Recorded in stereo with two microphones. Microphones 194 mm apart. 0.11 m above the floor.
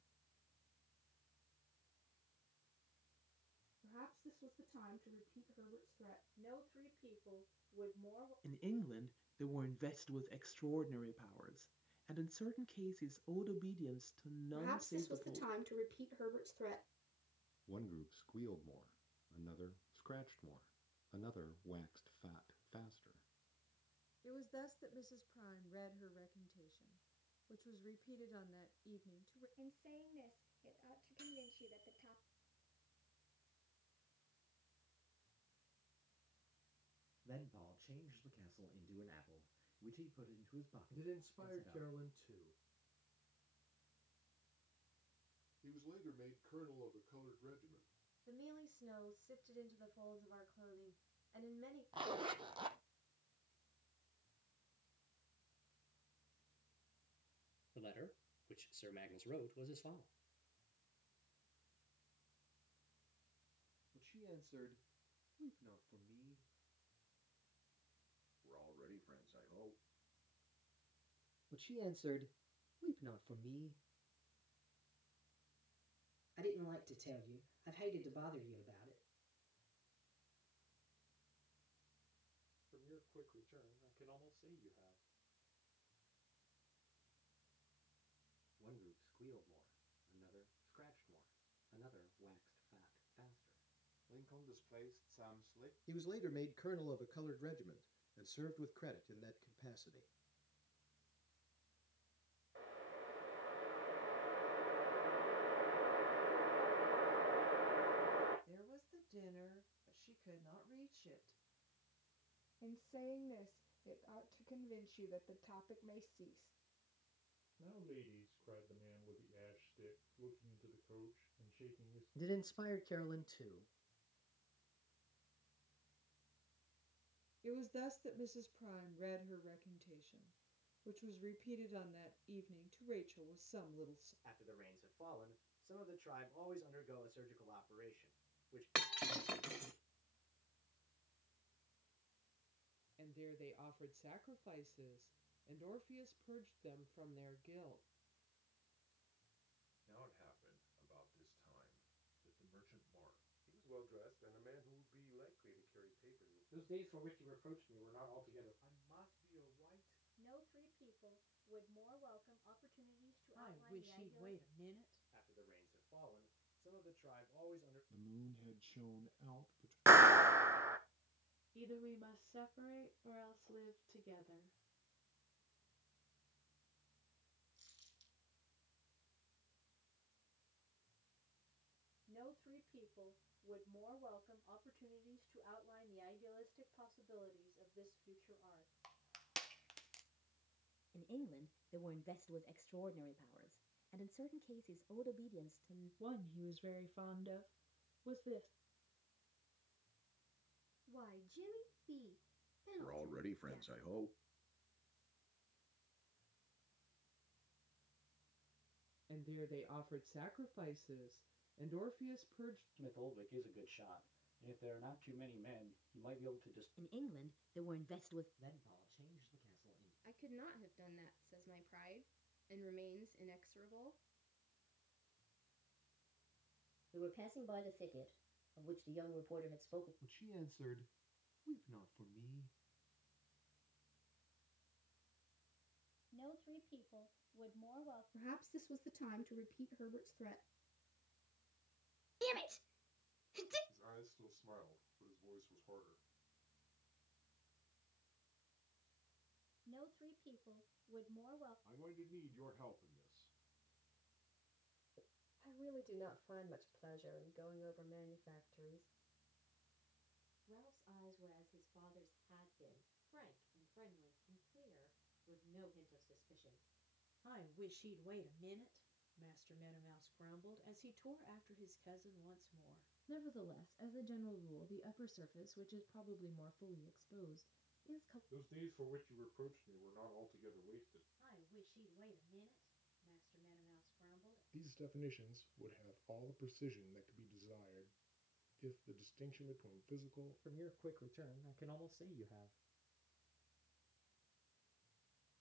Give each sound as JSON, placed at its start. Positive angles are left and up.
{"t": 3.8, "sound": "a woman speaking", "side_deg": -55, "distance_m": 6.0}
{"t": 6.4, "sound": "a woman speaking", "side_deg": -60, "distance_m": 6.5}
{"t": 8.4, "sound": "a woman speaking", "side_deg": 5, "distance_m": 1.4}
{"t": 14.5, "sound": "a woman speaking", "side_deg": -60, "distance_m": 3.5}
{"t": 17.7, "sound": "a man speaking", "side_deg": 25, "distance_m": 1.1}
{"t": 24.2, "sound": "a woman speaking", "side_deg": 20, "distance_m": 1.2}
{"t": 29.6, "sound": "a woman speaking", "side_deg": -50, "distance_m": 2.0}
{"t": 31.2, "sound": "a microwave", "side_deg": -55, "distance_m": 3.0}
{"t": 37.2, "sound": "a man speaking", "side_deg": -15, "distance_m": 1.8}
{"t": 40.9, "sound": "a man speaking", "side_deg": -20, "distance_m": 4.0}
{"t": 45.6, "sound": "a man speaking", "side_deg": -45, "distance_m": 6.0}
{"t": 48.3, "sound": "a woman speaking", "side_deg": -70, "distance_m": 5.0}
{"t": 51.9, "sound": "a zipper", "side_deg": -25, "distance_m": 0.9}
{"t": 57.8, "sound": "a man speaking", "side_deg": 45, "distance_m": 1.9}
{"t": 63.9, "sound": "a man speaking", "side_deg": -60, "distance_m": 3.0}
{"t": 68.4, "sound": "a man speaking", "side_deg": -65, "distance_m": 5.0}
{"t": 71.5, "sound": "a man speaking", "side_deg": -25, "distance_m": 1.6}
{"t": 76.4, "sound": "a man speaking", "side_deg": -60, "distance_m": 3.0}
{"t": 82.7, "sound": "a man speaking", "side_deg": -50, "distance_m": 6.5}
{"t": 88.6, "sound": "a man speaking", "side_deg": -55, "distance_m": 10.0}
{"t": 94.1, "sound": "a man speaking", "side_deg": -50, "distance_m": 5.0}
{"t": 95.9, "sound": "a man speaking", "side_deg": 20, "distance_m": 1.6}
{"t": 102.5, "sound": "a whoosh", "side_deg": -75, "distance_m": 4.0}
{"t": 108.5, "sound": "a woman speaking", "side_deg": -55, "distance_m": 5.5}
{"t": 112.6, "sound": "a woman speaking", "side_deg": 20, "distance_m": 2.5}
{"t": 117.6, "sound": "a man speaking", "side_deg": -35, "distance_m": 4.0}
{"t": 122.2, "sound": "a man speaking", "side_deg": 20, "distance_m": 1.3}
{"t": 127.4, "sound": "a woman speaking", "side_deg": -35, "distance_m": 2.0}
{"t": 134.2, "sound": "a man speaking", "side_deg": -40, "distance_m": 5.0}
{"t": 138.8, "sound": "breaking glass", "side_deg": -5, "distance_m": 3.0}
{"t": 143.0, "sound": "a woman speaking", "side_deg": -30, "distance_m": 2.0}
{"t": 149.9, "sound": "a man speaking", "side_deg": -55, "distance_m": 9.0}
{"t": 153.5, "sound": "a man speaking", "side_deg": -60, "distance_m": 6.5}
{"t": 156.5, "sound": "a man speaking", "side_deg": -50, "distance_m": 6.5}
{"t": 158.6, "sound": "a man speaking", "side_deg": -60, "distance_m": 7.0}
{"t": 160.2, "sound": "a woman speaking", "side_deg": -65, "distance_m": 5.5}
{"t": 163.3, "sound": "a woman speaking", "side_deg": -5, "distance_m": 2.5}
{"t": 165.1, "sound": "a man speaking", "side_deg": -35, "distance_m": 8.5}
{"t": 167.9, "sound": "a man speaking", "side_deg": -30, "distance_m": 1.4}
{"t": 169.9, "sound": "a clap", "side_deg": -15, "distance_m": 1.0}
{"t": 171.6, "sound": "a woman speaking", "side_deg": -35, "distance_m": 7.5}
{"t": 177.6, "sound": "crumpling", "side_deg": -65, "distance_m": 4.0}
{"t": 182.1, "sound": "a woman speaking", "side_deg": -45, "distance_m": 5.5}
{"t": 188.8, "sound": "crushing", "side_deg": 0, "distance_m": 1.1}
{"t": 190.9, "sound": "a woman speaking", "side_deg": 15, "distance_m": 2.5}
{"t": 196.0, "sound": "a woman speaking", "side_deg": -30, "distance_m": 1.8}
{"t": 200.9, "sound": "a woman speaking", "side_deg": -65, "distance_m": 4.5}
{"t": 202.8, "sound": "a man speaking", "side_deg": 0, "distance_m": 1.3}
{"t": 209.1, "sound": "a woman speaking", "side_deg": -25, "distance_m": 1.5}
{"t": 212.8, "sound": "a man speaking", "side_deg": -40, "distance_m": 8.5}
{"t": 216.8, "sound": "a woman speaking", "side_deg": 0, "distance_m": 1.4}
{"t": 218.4, "sound": "a man speaking", "side_deg": -70, "distance_m": 5.5}
{"t": 220.0, "sound": "a woman speaking", "side_deg": -45, "distance_m": 1.8}
{"t": 226.9, "sound": "a woman speaking", "side_deg": -10, "distance_m": 2.5}
{"t": 230.0, "sound": "a man speaking", "side_deg": 5, "distance_m": 3.5}
{"t": 236.1, "sound": "a woman speaking", "side_deg": 25, "distance_m": 2.5}
{"t": 238.1, "sound": "a woman speaking", "side_deg": 40, "distance_m": 1.5}
{"t": 242.2, "sound": "a shout", "side_deg": 0, "distance_m": 1.8}
{"t": 243.7, "sound": "a man speaking", "side_deg": -35, "distance_m": 7.5}
{"t": 249.7, "sound": "a woman speaking", "side_deg": -25, "distance_m": 1.7}
{"t": 251.7, "sound": "a man speaking", "side_deg": -20, "distance_m": 3.0}
{"t": 255.0, "sound": "a woman speaking", "side_deg": 5, "distance_m": 3.0}
{"t": 260.5, "sound": "a woman speaking", "side_deg": -40, "distance_m": 4.5}
{"t": 267.2, "sound": "a woman speaking", "side_deg": -55, "distance_m": 3.0}
{"t": 273.1, "sound": "a woman speaking", "side_deg": 20, "distance_m": 1.7}
{"t": 278.3, "sound": "a man speaking", "side_deg": -60, "distance_m": 4.5}
{"t": 281.2, "sound": "a woman speaking", "side_deg": -40, "distance_m": 9.5}
{"t": 284.5, "sound": "a man speaking", "side_deg": -40, "distance_m": 2.5}
{"t": 290.4, "sound": "a man speaking", "side_deg": -15, "distance_m": 2.0}